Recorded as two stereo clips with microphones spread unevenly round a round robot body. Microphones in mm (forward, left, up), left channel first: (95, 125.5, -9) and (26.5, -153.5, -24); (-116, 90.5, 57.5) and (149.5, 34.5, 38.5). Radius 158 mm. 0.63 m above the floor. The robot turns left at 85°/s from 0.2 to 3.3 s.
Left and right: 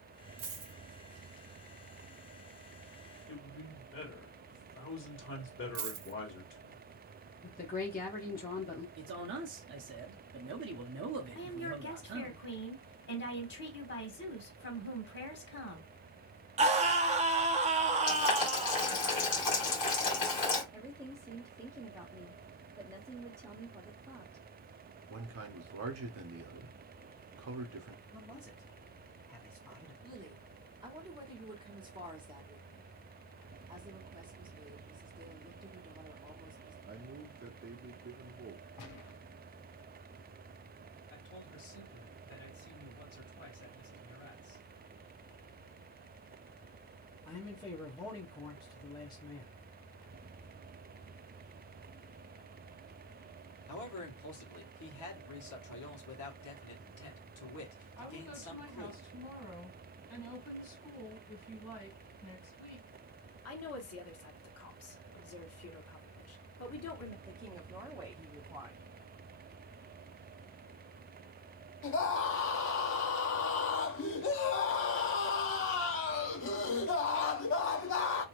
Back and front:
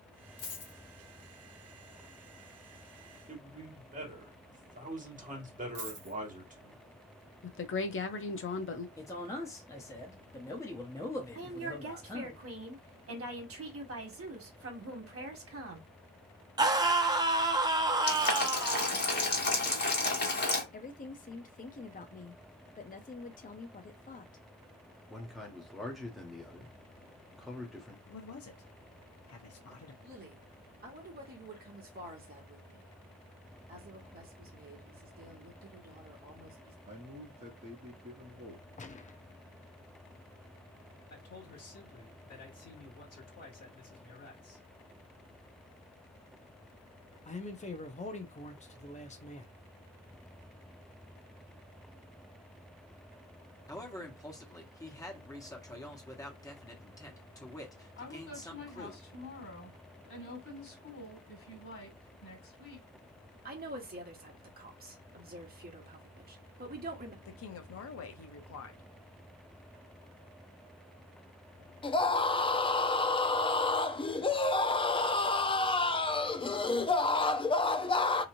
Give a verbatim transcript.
It would be better, a thousand times better and wiser to me. With the grey gabardine drawn but... It's on us, I said, but nobody will know of it. I am your guest, fair queen, and I entreat you by Zeus, from whom prayers come. Everything seemed thinking about me, but nothing would tell me what it thought. One kind was larger than the other, color different. What was it? Have they spotted it? Lily, I wonder whether you would come as far as that with me. As the request was made, Missus Dale looked at her daughter almost as... I moved that they be given both. I told her simply that I'd seen you once or twice at Missus Murat's. I am in favor of holding courts to the last man. However impulsively, he had raised up Troyon's without definite intent, to wit, to gain some clue. I will go to my house tomorrow and open the school, if you like, next week. I know it's the other side of the comps, observed Fyodor Pavlovich. But we don't remember the King of Norway, he replied.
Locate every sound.
0.4 s a dropped coin: 140° right, 1.1 m; by 0.7 s 165° right, 1.1 m
3.3 s a man speaking: 40° left, 1.7 m
5.8 s a dropped coin: 70° right, 0.8 m
7.4 s a woman speaking: 135° left, 0.7 m
9.0 s a man speaking: 110° right, 0.6 m
11.3 s a woman speaking: 25° left, 1.5 m
16.6 s a scream: 65° right, 0.6 m
18.1 s boiling: 120° left, 2.0 m
20.7 s a woman speaking: 165° right, 0.6 m
25.1 s a man speaking: 100° right, 0.8 m
28.1 s a man speaking: 160° left, 1.0 m
30.0 s a woman speaking: 40° right, 1.4 m
36.9 s a man speaking: 60° right, 0.8 m
38.8 s a gunshot: 105° left, 0.6 m
41.1 s a man speaking: 140° left, 1.7 m
47.2 s a man speaking: 140° left, 0.7 m
53.7 s a man speaking: 90° left, 1.3 m
58.0 s a woman speaking: 120° left, 1.9 m
63.5 s a woman speaking: 40° left, 1.3 m
67.2 s a woman speaking: 175° right, 0.7 m
71.8 s a scream: 100° left, 0.6 m